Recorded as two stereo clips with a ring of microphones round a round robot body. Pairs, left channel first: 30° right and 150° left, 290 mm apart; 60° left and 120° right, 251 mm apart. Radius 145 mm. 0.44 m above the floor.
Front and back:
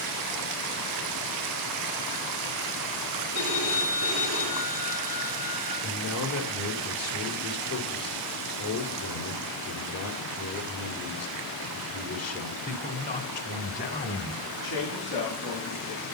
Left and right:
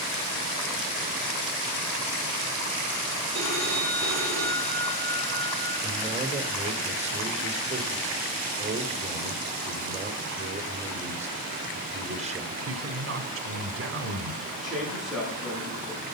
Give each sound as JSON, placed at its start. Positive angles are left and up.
{"t": 3.3, "sound": "a phone ringing", "azimuth_deg": -20, "distance_m": 8.5}
{"t": 5.8, "sound": "a man speaking", "azimuth_deg": -60, "distance_m": 1.7}
{"t": 12.7, "sound": "a man speaking", "azimuth_deg": -90, "distance_m": 1.5}
{"t": 14.6, "sound": "a man speaking", "azimuth_deg": -30, "distance_m": 7.5}